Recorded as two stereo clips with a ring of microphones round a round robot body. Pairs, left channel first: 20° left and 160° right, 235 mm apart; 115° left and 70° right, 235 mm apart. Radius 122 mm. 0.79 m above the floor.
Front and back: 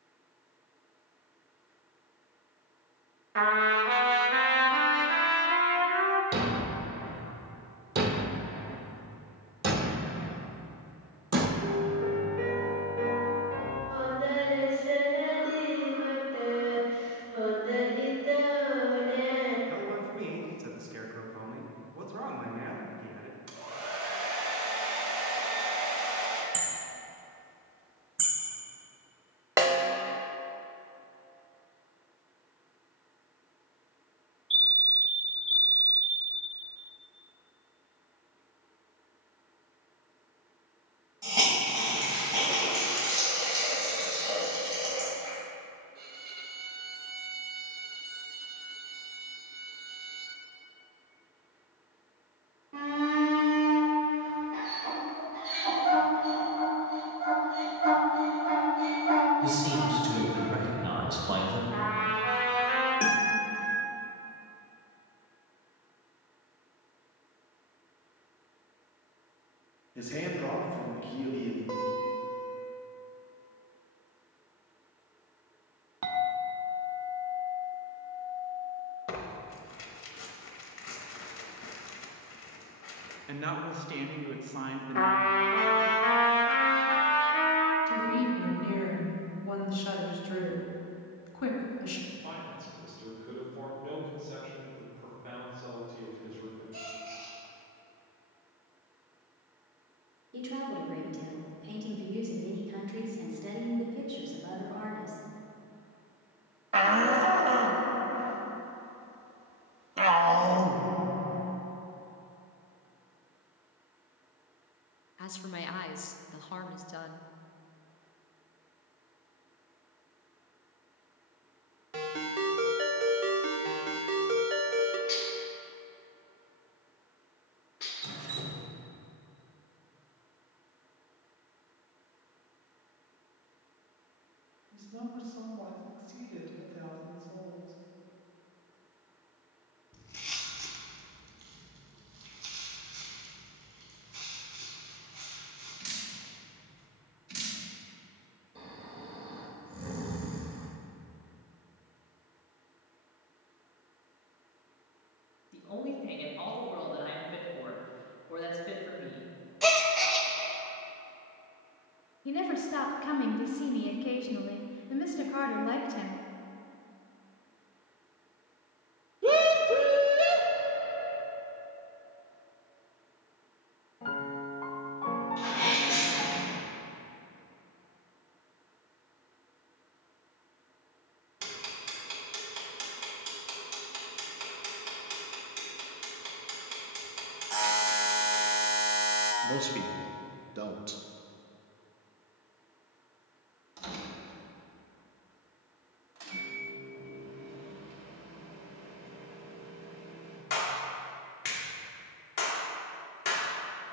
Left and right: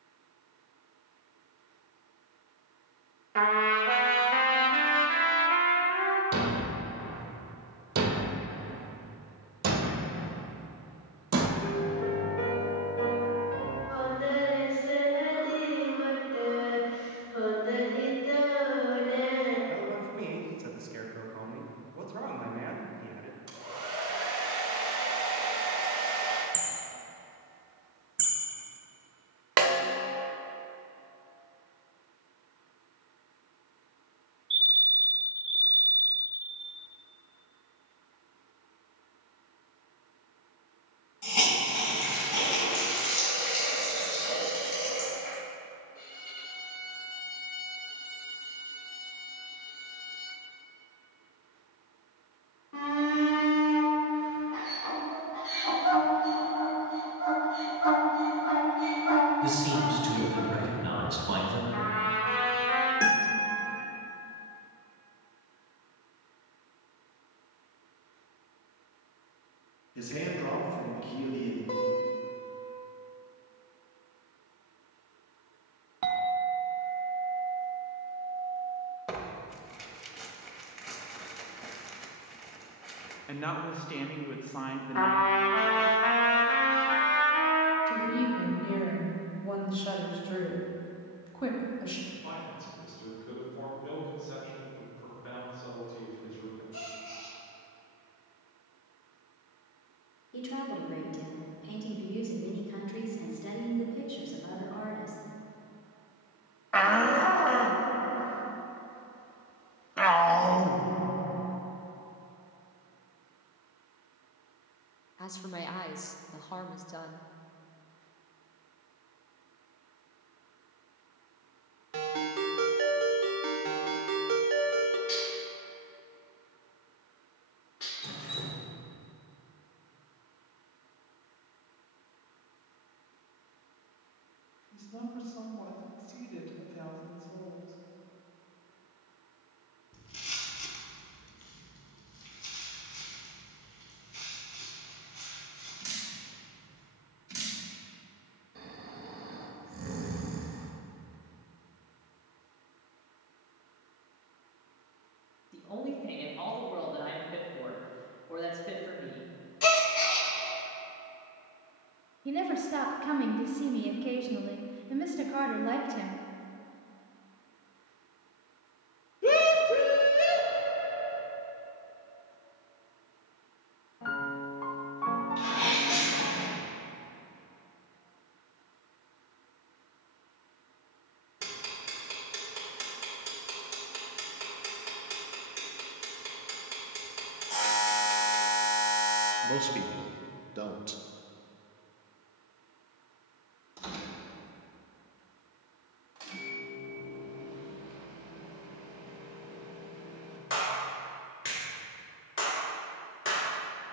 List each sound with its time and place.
3.4 s a trumpet: 120° right, 0.9 m
6.3 s a thud: 115° right, 1.3 m
11.6 s a piano: 155° left, 2 m
13.9 s singing: 140° left, 3 m
19.7 s a man speaking: 120° right, 1.5 m
23.5 s a hair dryer: 140° right, 2.0 m
26.5 s hammering: 115° right, 2.5 m
29.6 s a snare drum: 80° right, 0.8 m
34.5 s a fire alarm: 60° right, 1.3 m
41.2 s a hiss: 125° left, 3 m
46.0 s a violin: 160° left, 0.8 m
52.7 s a shout: 145° left, 2 m
59.4 s a man speaking: 110° right, 2 m
61.7 s a trumpet: 115° left, 2.5 m
63.0 s a guitar: 75° left, 2.5 m
70.0 s a man speaking: 105° left, 1.7 m
71.7 s a guitar: 75° left, 0.9 m
76.0 s a clink: 120° right, 1.0 m
79.1 s tearing paper: 25° left, 1.1 m
83.3 s a woman speaking: 165° right, 0.8 m
85.0 s a trumpet: 80° left, 1.1 m
87.9 s a woman speaking: 40° left, 1.6 m
92.1 s a man speaking: 145° left, 2.5 m
96.7 s a gasp: 145° left, 2.5 m
100.3 s a woman speaking: 155° left, 2 m
106.7 s a shout: 170° right, 1.0 m
115.2 s a woman speaking: 40° left, 0.6 m
121.9 s a ringtone: 110° right, 1.0 m
125.1 s dishes clattering: 75° left, 1.7 m
128.0 s dripping: 165° left, 1.1 m
134.7 s a woman speaking: 175° left, 2.5 m
139.9 s footsteps: 65° left, 0.8 m; by 146.8 s straight behind, 4.5 m
145.8 s dripping: 145° right, 1.8 m
148.6 s snoring: 95° right, 1.2 m
155.5 s a man speaking: 40° left, 2.0 m
159.6 s a gasp: 110° left, 0.9 m
162.2 s a woman speaking: 5° right, 0.7 m
169.2 s a scream: 145° left, 0.9 m
174.0 s a piano: 90° left, 0.6 m
175.4 s a sneeze: 105° left, 3 m
181.4 s ticking: 145° right, 2.5 m
187.5 s a buzzer: 175° left, 1.2 m
189.4 s a man speaking: 115° right, 0.8 m
193.8 s tearing paper: 150° right, 2.5 m
196.2 s a microwave: 140° right, 2.5 m
200.5 s a clap: 75° left, 1.9 m